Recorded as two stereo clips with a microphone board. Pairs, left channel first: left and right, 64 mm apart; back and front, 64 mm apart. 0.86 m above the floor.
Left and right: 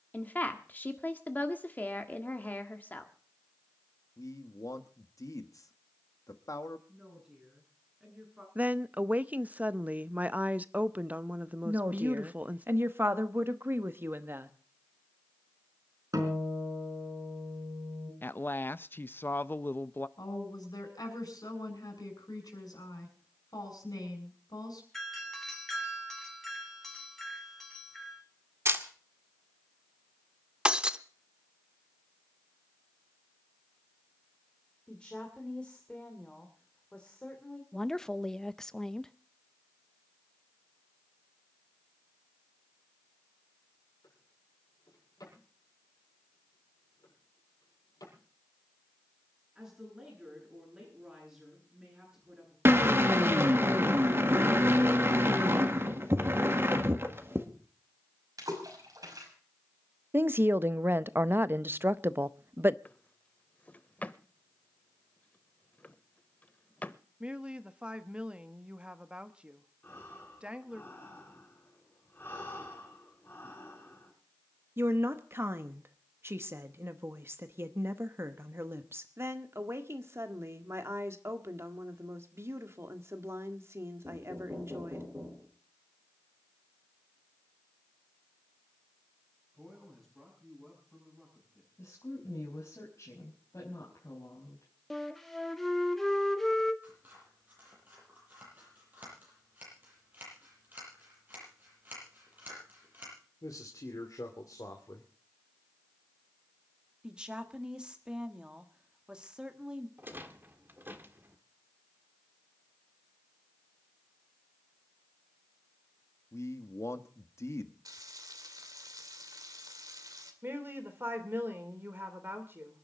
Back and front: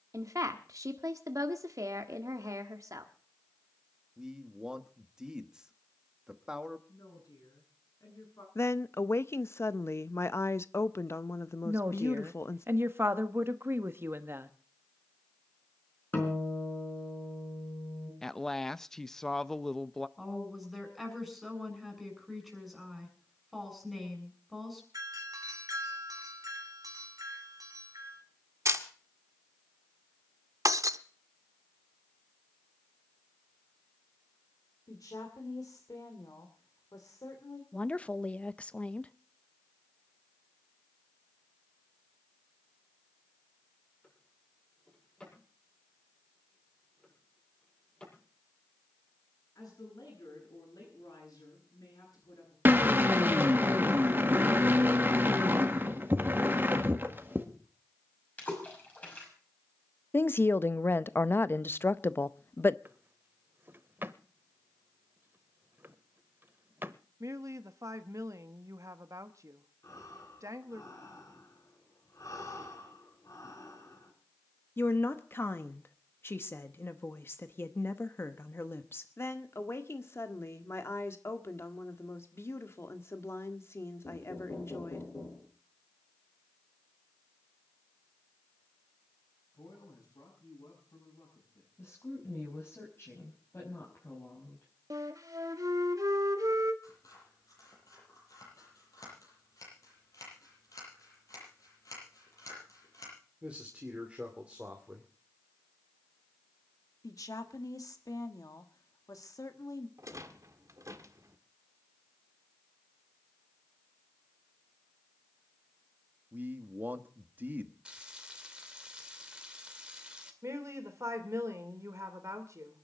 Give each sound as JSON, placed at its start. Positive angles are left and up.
{"t": 0.1, "sound": "a woman speaking", "azimuth_deg": 25, "distance_m": 1.4}
{"t": 4.2, "sound": "a man speaking", "azimuth_deg": 75, "distance_m": 1.5}
{"t": 6.9, "sound": "a woman speaking", "azimuth_deg": -165, "distance_m": 8.5}
{"t": 8.6, "sound": "a woman speaking", "azimuth_deg": -150, "distance_m": 0.6}
{"t": 11.7, "sound": "a woman speaking", "azimuth_deg": -45, "distance_m": 1.2}
{"t": 16.1, "sound": "a guitar", "azimuth_deg": -120, "distance_m": 4.5}
{"t": 18.2, "sound": "a woman speaking", "azimuth_deg": 100, "distance_m": 0.5}
{"t": 20.2, "sound": "a woman speaking", "azimuth_deg": 90, "distance_m": 7.0}
{"t": 24.9, "sound": "a doorbell", "azimuth_deg": 5, "distance_m": 3.5}
{"t": 28.6, "sound": "a camera shutter", "azimuth_deg": -40, "distance_m": 1.6}
{"t": 30.6, "sound": "breaking glass", "azimuth_deg": -20, "distance_m": 0.7}
{"t": 34.9, "sound": "a woman speaking", "azimuth_deg": 165, "distance_m": 2.5}
{"t": 37.7, "sound": "a woman speaking", "azimuth_deg": 155, "distance_m": 0.6}
{"t": 44.0, "sound": "a drawer", "azimuth_deg": 105, "distance_m": 8.0}
{"t": 49.5, "sound": "a woman speaking", "azimuth_deg": -165, "distance_m": 10.0}
{"t": 52.6, "sound": "a drill", "azimuth_deg": -50, "distance_m": 1.7}
{"t": 58.4, "sound": "a splash", "azimuth_deg": -115, "distance_m": 6.0}
{"t": 60.1, "sound": "a woman speaking", "azimuth_deg": -135, "distance_m": 0.5}
{"t": 62.9, "sound": "a drawer", "azimuth_deg": 35, "distance_m": 0.7}
{"t": 67.2, "sound": "a woman speaking", "azimuth_deg": -20, "distance_m": 1.3}
{"t": 69.8, "sound": "breathing", "azimuth_deg": 145, "distance_m": 6.5}
{"t": 74.8, "sound": "a woman speaking", "azimuth_deg": -135, "distance_m": 1.0}
{"t": 79.2, "sound": "a woman speaking", "azimuth_deg": -135, "distance_m": 1.7}
{"t": 84.0, "sound": "knocking", "azimuth_deg": -150, "distance_m": 9.5}
{"t": 89.5, "sound": "a man speaking", "azimuth_deg": 180, "distance_m": 8.0}
{"t": 91.8, "sound": "a woman speaking", "azimuth_deg": 130, "distance_m": 5.0}
{"t": 94.9, "sound": "a flute", "azimuth_deg": 5, "distance_m": 1.4}
{"t": 96.8, "sound": "scissors", "azimuth_deg": -155, "distance_m": 10.0}
{"t": 103.4, "sound": "a man speaking", "azimuth_deg": 70, "distance_m": 2.5}
{"t": 107.0, "sound": "a woman speaking", "azimuth_deg": -165, "distance_m": 1.7}
{"t": 110.0, "sound": "a rattle", "azimuth_deg": -35, "distance_m": 1.6}
{"t": 116.3, "sound": "a man speaking", "azimuth_deg": 55, "distance_m": 1.4}
{"t": 117.8, "sound": "frying", "azimuth_deg": -75, "distance_m": 2.0}
{"t": 120.4, "sound": "a woman speaking", "azimuth_deg": -40, "distance_m": 3.5}